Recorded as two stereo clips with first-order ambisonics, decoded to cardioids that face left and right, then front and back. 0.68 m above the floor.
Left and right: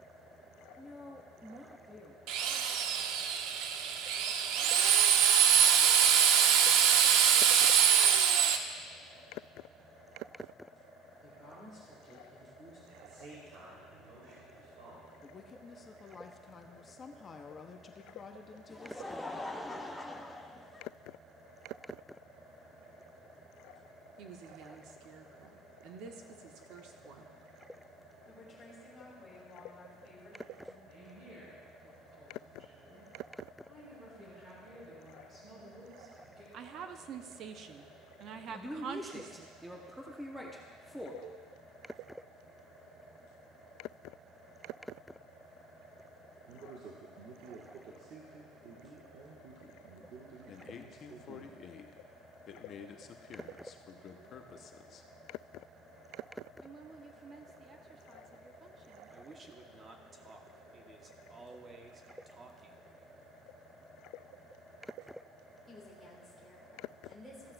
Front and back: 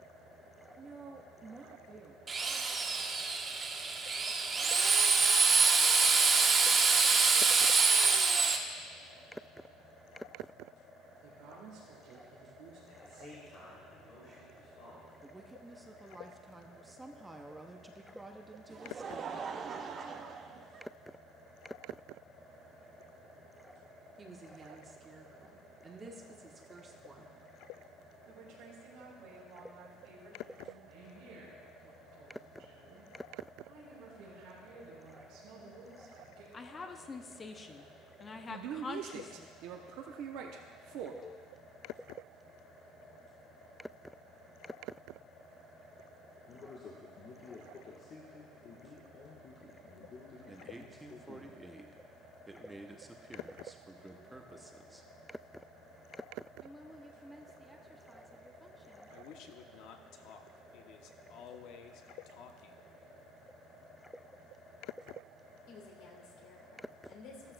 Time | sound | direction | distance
0.8 | a woman speaking | 175° left | 1.2 m
2.3 | a drill | 110° right | 0.7 m
11.2 | a woman speaking | 155° right | 2.5 m
12.9 | a man speaking | 60° right | 2.5 m
15.2 | a woman speaking | 115° left | 0.6 m
18.7 | laughter | 175° left | 0.5 m
24.2 | a woman speaking | 115° right | 1.3 m
28.3 | a woman speaking | 160° left | 3 m
30.9 | a woman speaking | 150° right | 5 m
36.5 | a woman speaking | 65° right | 0.7 m
38.5 | a man speaking | 175° right | 0.8 m
41.2 | a cowbell | 65° right | 0.9 m
46.5 | a man speaking | 55° right | 1.4 m
50.5 | a man speaking | 105° left | 0.7 m
56.6 | a woman speaking | 100° right | 0.7 m
59.1 | a man speaking | 25° right | 1.0 m
65.7 | a woman speaking | straight ahead | 2.5 m